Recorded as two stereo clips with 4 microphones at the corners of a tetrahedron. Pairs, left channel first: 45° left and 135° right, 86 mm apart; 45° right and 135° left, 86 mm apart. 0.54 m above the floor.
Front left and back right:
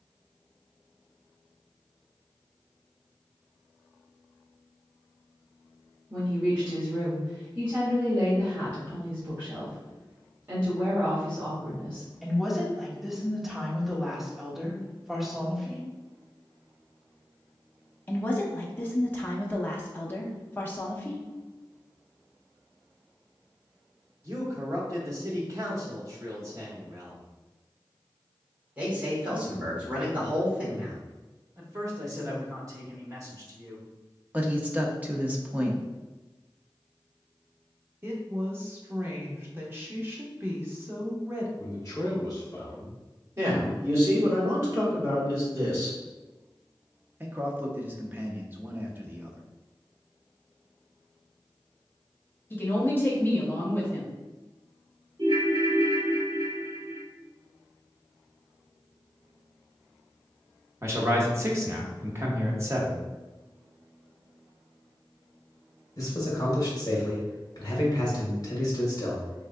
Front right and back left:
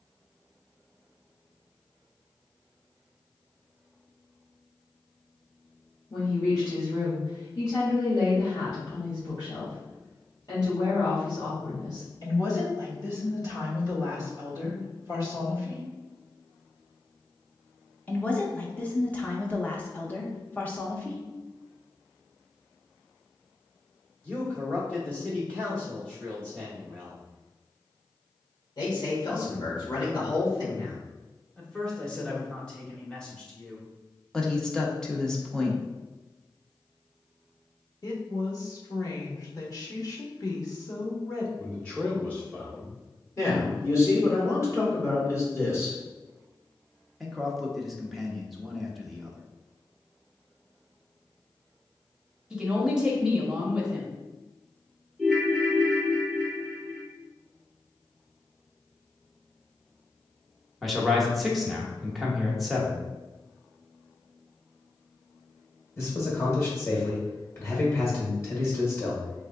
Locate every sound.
6.1 s a woman speaking: 75° right, 1.7 m
12.2 s a woman speaking: 50° right, 1.5 m
18.1 s a woman speaking: 5° left, 0.7 m
24.2 s a man speaking: 115° right, 1.2 m
28.8 s a man speaking: 65° right, 1.8 m
31.6 s a man speaking: 120° right, 1.2 m
34.3 s a woman speaking: 110° right, 0.6 m
38.0 s a woman speaking: 75° right, 1.1 m
41.6 s a man speaking: 25° left, 0.9 m
43.4 s a man speaking: 90° right, 1.8 m
47.2 s a man speaking: 140° right, 0.7 m
52.5 s a woman speaking: 70° left, 1.1 m
55.2 s a ringtone: 140° right, 0.8 m
60.8 s a man speaking: 135° right, 0.9 m
66.0 s a man speaking: 10° left, 1.8 m